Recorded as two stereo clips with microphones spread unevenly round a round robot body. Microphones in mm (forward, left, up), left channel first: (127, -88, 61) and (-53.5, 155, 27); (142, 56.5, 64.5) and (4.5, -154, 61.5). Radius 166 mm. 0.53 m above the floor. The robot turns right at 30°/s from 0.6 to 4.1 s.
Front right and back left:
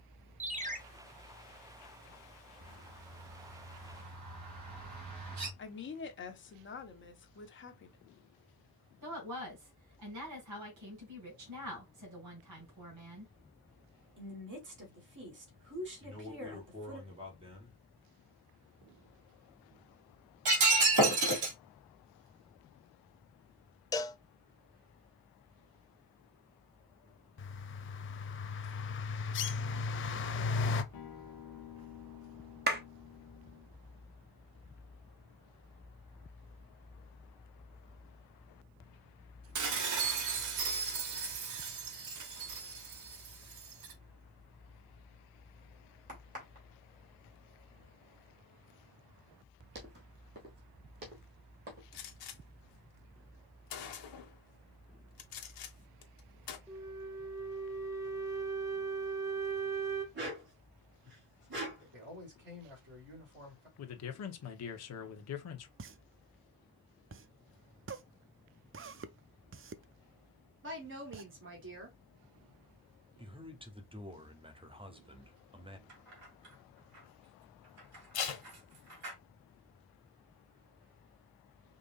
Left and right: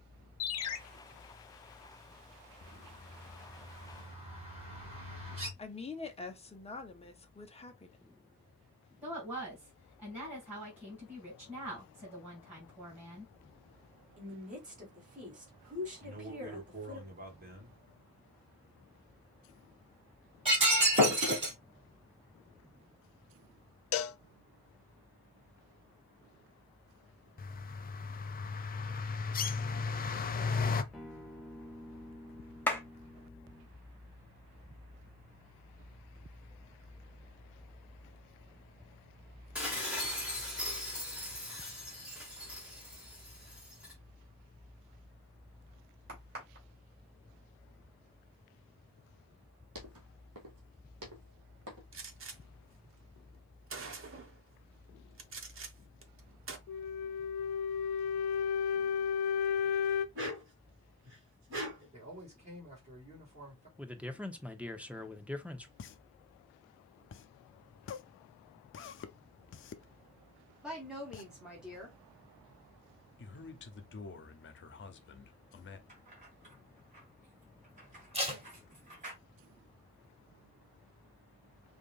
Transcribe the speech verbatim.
I mean it as synonymous with happiness. Though it was, and that is how I came to be rich now, said the one-time poor man. In the midst of the feast, who should you know appear what we were at the quarreling foot about then? Came after a uniform. With a difference, my dear sir, with a difference. By no means, my dear. He hurried to the door and met her husband, a man.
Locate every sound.
0.4 s a ringtone: 65° left, 1.0 m; by 0.8 s 70° left, 1.0 m
2.6 s a bird: 120° left, 2.5 m; by 5.5 s 165° left, 2.5 m
5.6 s a woman speaking: 5° right, 1.2 m
9.0 s a woman speaking: 155° left, 2.5 m
14.2 s a woman speaking: 175° left, 2.5 m
16.0 s a man speaking: 170° right, 2 m
20.4 s breaking glass: 165° left, 3 m
23.9 s a cowbell: 25° left, 0.5 m
27.4 s a bird: straight ahead, 0.7 m
30.9 s a guitar: 35° right, 1.3 m
32.7 s a clap: 135° left, 1.0 m
39.5 s dishes clattering: 150° left, 1.1 m
46.1 s a crack: 175° right, 2.5 m
49.8 s footsteps: 170° right, 1.7 m
51.9 s a gunshot: 85° right, 1.1 m
56.7 s a flute: 45° left, 0.9 m
60.1 s a dog barking: 175° right, 2.5 m
61.9 s a man speaking: 175° left, 2.5 m
63.8 s a man speaking: 40° right, 1.1 m
65.8 s a pop: 90° left, 0.6 m
70.6 s a woman speaking: 150° left, 1.6 m
73.2 s a man speaking: 65° left, 1.0 m
75.9 s keys jangling: 170° left, 2.5 m
78.1 s tape being pulled: 55° right, 1.8 m